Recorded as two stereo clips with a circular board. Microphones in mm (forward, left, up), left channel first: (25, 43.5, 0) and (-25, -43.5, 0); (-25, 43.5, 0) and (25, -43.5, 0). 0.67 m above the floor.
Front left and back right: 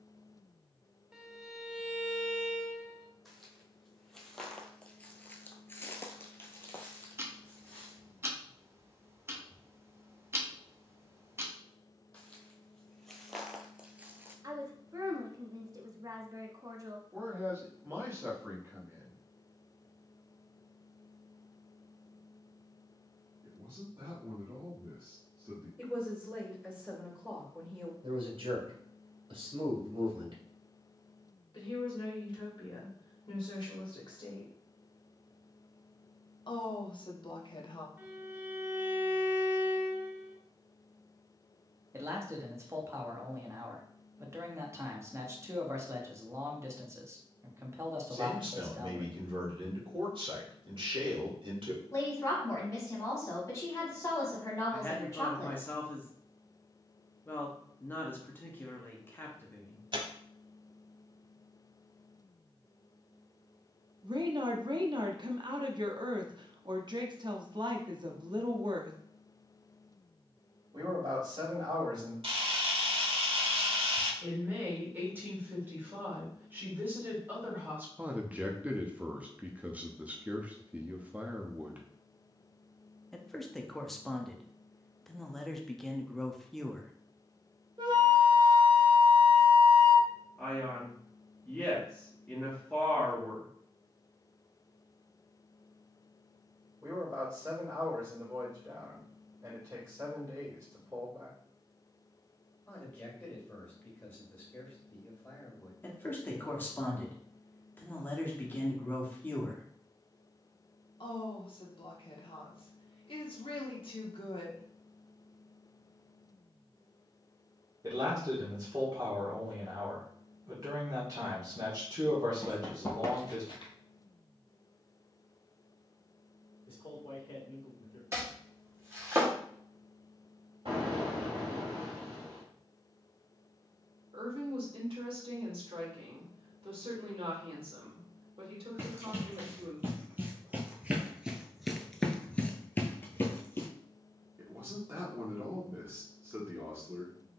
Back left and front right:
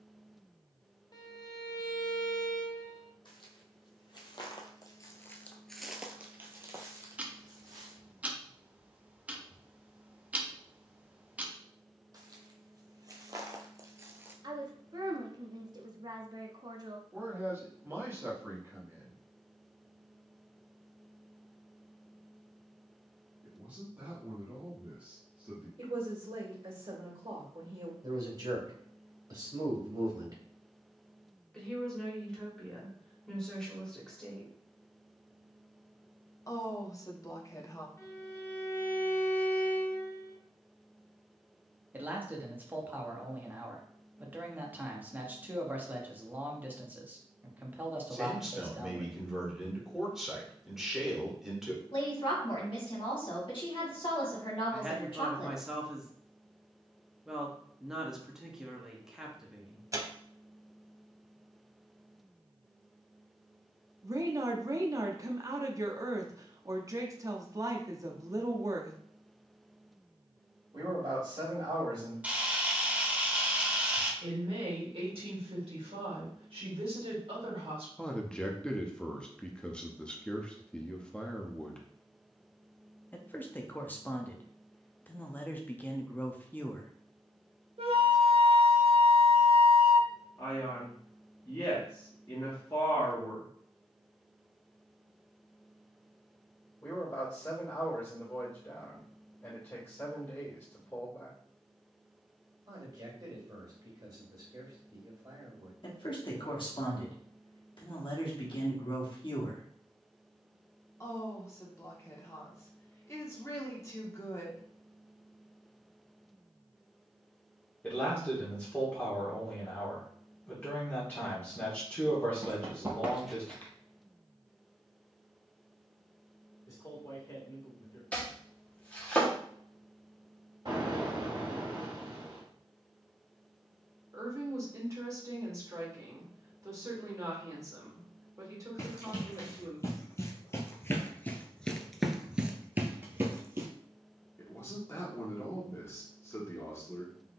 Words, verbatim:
I was firmly convinced it was raspberry cordial. Where has my suffering come in? It wasn't that one at all, miss, said the... It was as late as seven o'clock when he... There was a jerk, a smooth movement. But here was no utopia, no socialistic state. Oh, said Blockhead Hump. It lasted in its full power only an hour, but during that time snatched two of our sledges long distances and compelled us to lock the face downward. Sandstone may be converted into quartzite and shale into... Lady Throckmorton missed him also, but she had the solace of her novels and her chocolate. I hadn't thought of myself as, well, not as particularly captivating. Reynard, Reynard, come out of your earth, or Drakestail's life is of little worth. We were about seven hours in... In May eighteen fifty-five, she visited other hospitals. Pod objected at first because of the scarcity of firewood. At first they corresponded. Then the letters began to grow fewer. Ion, yes, in a far word. We were about seven hours in the voyage down, and it takes seven days to pull back. Pod objected at first because of the scarcity of firewood. At first they corresponded. Then the letters began to grow fewer. Oh, said Blockhead Hans, it is really too good. It lasted in its full power only an hour, but during that time snatched two of our sledges a long distance. This cold white head mingled with your... Irving was interesting and striking, though certainly not handsome, but he took the compliment to him. It wasn't that one at all, miss, said the ostler.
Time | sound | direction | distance
1.1 | a violin | 160° left | 0.5 m
3.2 | footsteps | 150° left | 1.6 m
7.2 | ticking | 115° right | 0.6 m
12.1 | footsteps | 15° right | 1.3 m
14.4 | a woman speaking | 85° right | 0.8 m
17.1 | a man speaking | 95° right | 1.0 m
23.4 | a man speaking | 115° right | 1.2 m
25.8 | a woman speaking | 35° right | 1.9 m
28.0 | a man speaking | 100° right | 2.5 m
31.5 | a woman speaking | 35° left | 1.6 m
36.5 | a woman speaking | 70° left | 0.8 m
38.0 | a violin | 175° left | 2.5 m
41.9 | a man speaking | 110° right | 0.8 m
48.1 | a man speaking | 145° right | 1.6 m
51.9 | a woman speaking | 110° left | 1.8 m
54.7 | a woman speaking | 20° left | 0.8 m
59.9 | tearing paper | 105° right | 0.7 m
64.0 | a woman speaking | 105° right | 0.7 m
70.7 | a man speaking | 105° right | 2 m
72.2 | a camera shutter | 135° right | 1.0 m
74.2 | a woman speaking | 50° right | 1.9 m
78.0 | a man speaking | 170° right | 0.6 m
83.1 | a man speaking | 145° left | 0.6 m
87.8 | a flute | 80° right | 0.6 m
90.4 | a man speaking | 140° left | 1.2 m
96.8 | a man speaking | straight behind | 2 m
102.7 | a man speaking | 10° right | 2.0 m
105.8 | a man speaking | 125° left | 1.3 m
111.0 | a woman speaking | 65° left | 1.3 m
117.8 | a man speaking | 170° right | 1.3 m
122.4 | running footsteps | 20° right | 1.4 m
126.7 | a man speaking | 70° left | 2 m
128.1 | chopping | 170° right | 1.3 m
130.7 | an explosion | 100° right | 2 m
134.1 | a woman speaking | 115° right | 1.6 m
138.8 | running footsteps | 175° left | 1.7 m
144.4 | a man speaking | straight behind | 1.4 m